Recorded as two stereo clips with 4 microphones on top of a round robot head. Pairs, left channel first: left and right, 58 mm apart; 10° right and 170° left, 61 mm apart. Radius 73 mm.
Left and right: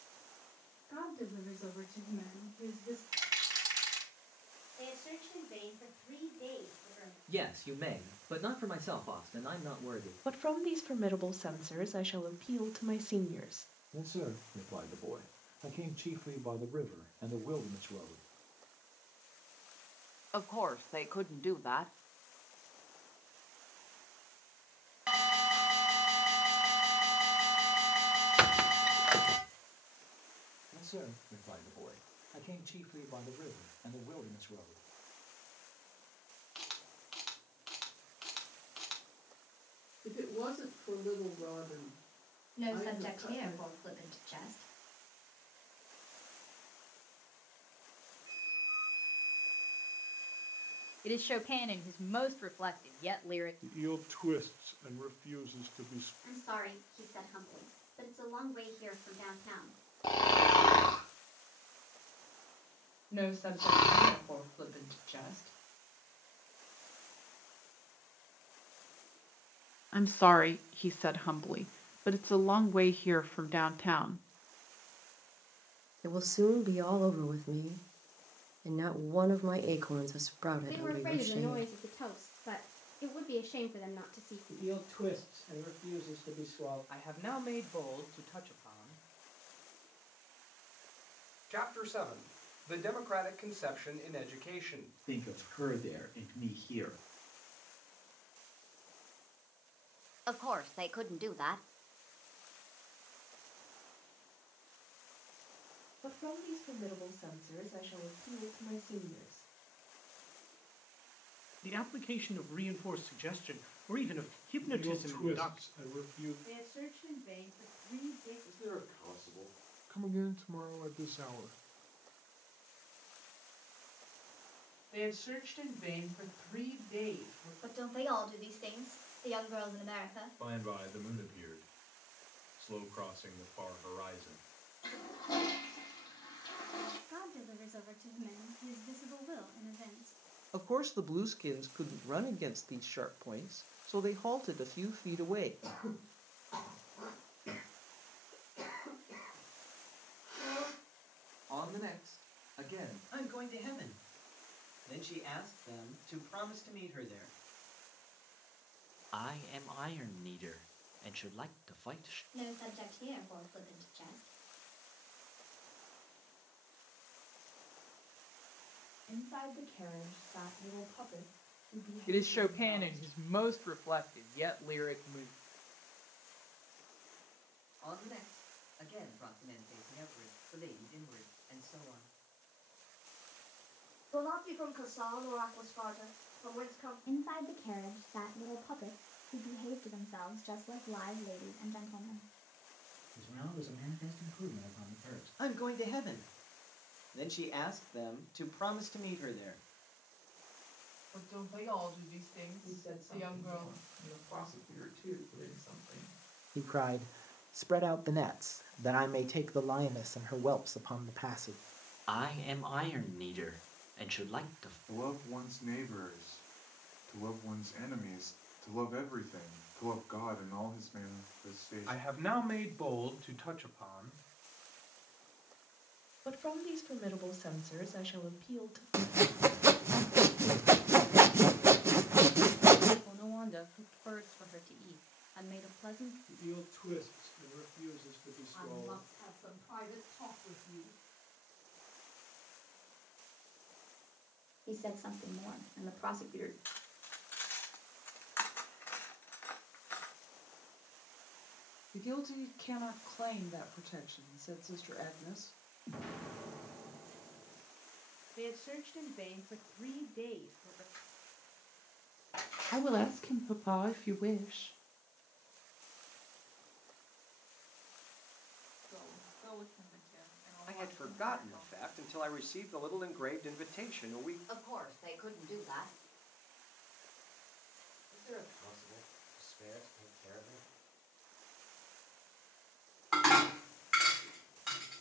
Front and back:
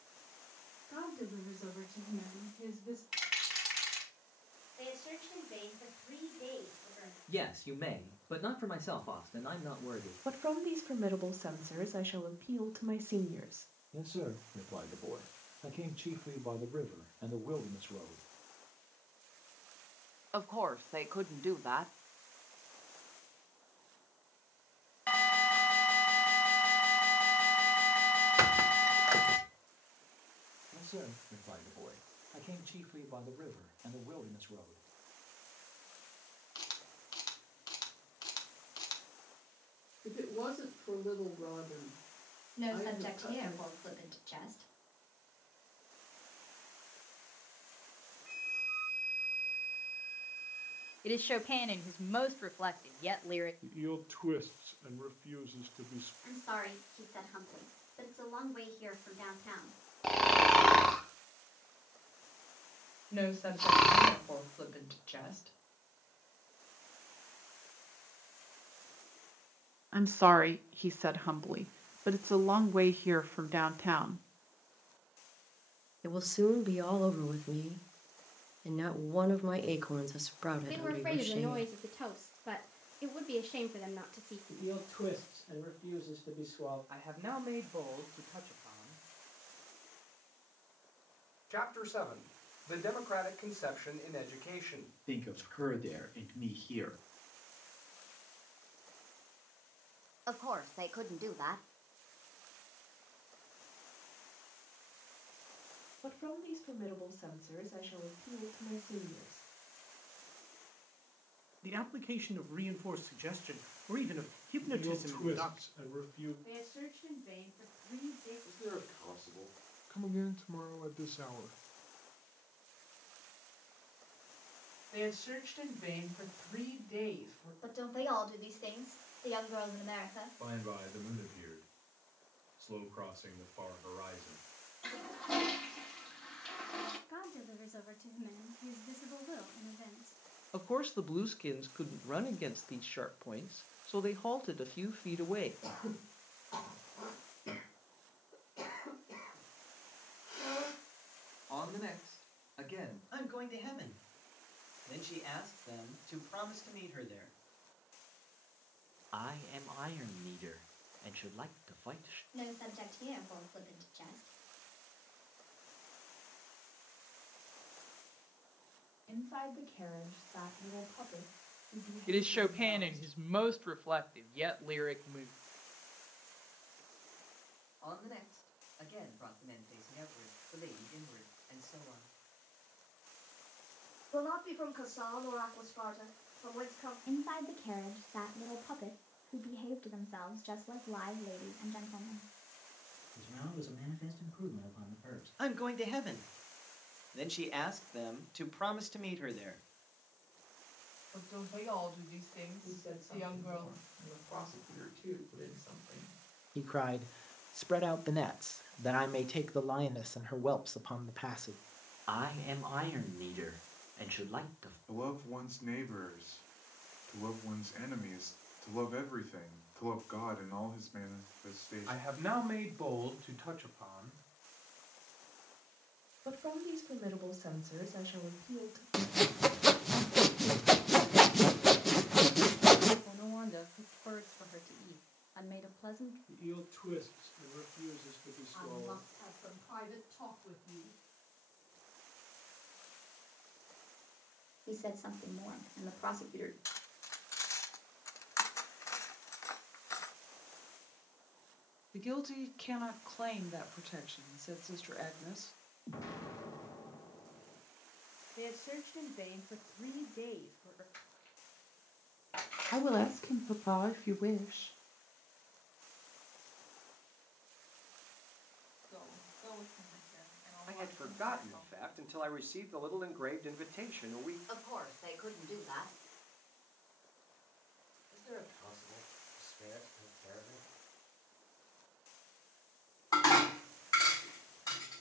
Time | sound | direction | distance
0.9 | a woman speaking | 20° left | 2.5 m
3.1 | a rattle | 105° right | 1.7 m
4.8 | a woman speaking | 15° left | 3 m
7.3 | a man speaking | 45° right | 0.9 m
10.2 | a woman speaking | 160° right | 0.9 m
13.9 | a man speaking | 125° right | 0.8 m
20.3 | a woman speaking | 135° left | 0.5 m
25.1 | an alarm | 35° right | 1.4 m
28.4 | a squeak | 165° right | 0.6 m
30.7 | a man speaking | 120° left | 1.2 m
36.5 | a camera shutter | straight ahead | 0.5 m
40.0 | a woman speaking | 40° left | 2.5 m
42.6 | a woman speaking | 25° left | 4 m
48.3 | a flute | 100° right | 0.7 m
51.0 | a woman speaking | 40° left | 0.6 m
53.6 | a man speaking | 140° right | 0.6 m
56.2 | a woman speaking | 45° left | 3 m
60.0 | snoring | 75° left | 0.5 m
63.1 | a woman speaking | 45° left | 3 m
69.9 | a woman speaking | 140° left | 0.5 m
76.0 | a woman speaking | 100° right | 0.6 m
80.7 | a woman speaking | 80° left | 0.9 m
84.5 | a man speaking | 10° right | 1.7 m
86.9 | a man speaking | 165° left | 0.9 m
91.5 | a man speaking | 10° right | 1.9 m
95.1 | a man speaking | 45° left | 1.4 m
100.3 | a woman speaking | 160° right | 0.5 m
106.0 | a woman speaking | 40° left | 1.8 m
111.6 | a man speaking | 145° left | 0.9 m
114.6 | a man speaking | 10° left | 3 m
116.4 | a woman speaking | 30° left | 2.5 m
118.5 | a man speaking | 50° left | 1.8 m
119.9 | a man speaking | 55° right | 0.6 m
124.9 | a woman speaking | 15° left | 3 m
127.6 | a woman speaking | 5° left | 2.5 m
130.4 | a man speaking | 155° right | 1.5 m
134.8 | a toilet flushing | 70° left | 0.9 m
137.1 | a woman speaking | 35° right | 1.3 m
140.5 | a woman speaking | 75° right | 0.6 m
145.6 | throat clearing | 15° left | 2 m
151.5 | a woman speaking | 75° right | 1.6 m
153.1 | a man speaking | 25° left | 3 m
159.1 | a man speaking | 170° left | 0.7 m
162.3 | a woman speaking | 20° left | 4 m
169.1 | a woman speaking | 25° left | 3.5 m
172.1 | a woman speaking | 105° left | 0.6 m
177.8 | a woman speaking | 25° left | 2.5 m
184.1 | a woman speaking | 20° left | 4 m
187.1 | a woman speaking | 50° left | 1.0 m
193.2 | a man speaking | 30° left | 4.5 m
195.4 | a man speaking | 85° left | 0.9 m
201.1 | a woman speaking | 35° left | 4.5 m
202.6 | a woman speaking | 40° left | 3.5 m
206.6 | a man speaking | 90° right | 0.6 m
212.1 | a man speaking | 175° left | 1.1 m
214.9 | a man speaking | 40° left | 1.7 m
221.9 | a man speaking | 145° right | 1.0 m
226.2 | a woman speaking | 175° left | 1.6 m
228.9 | sawing | 95° right | 0.5 m
233.1 | a woman speaking | 15° left | 0.9 m
236.3 | a man speaking | 45° left | 4 m
238.5 | a woman speaking | 30° left | 3.5 m
244.7 | a woman speaking | 20° left | 2.5 m
246.7 | cutlery clinking | 30° left | 0.5 m
251.9 | a woman speaking | 80° left | 1.1 m
255.9 | an explosion | 10° left | 1.1 m
258.4 | a woman speaking | 20° left | 0.7 m
260.9 | crushing | 45° left | 3 m
262.7 | a woman speaking | 20° left | 0.6 m
268.9 | a woman speaking | 45° left | 3 m
270.7 | a man speaking | 145° left | 1.1 m
274.5 | a woman speaking | 40° left | 3 m
278.1 | a man speaking | 20° left | 3 m
283.1 | dishes clattering | straight ahead | 1.8 m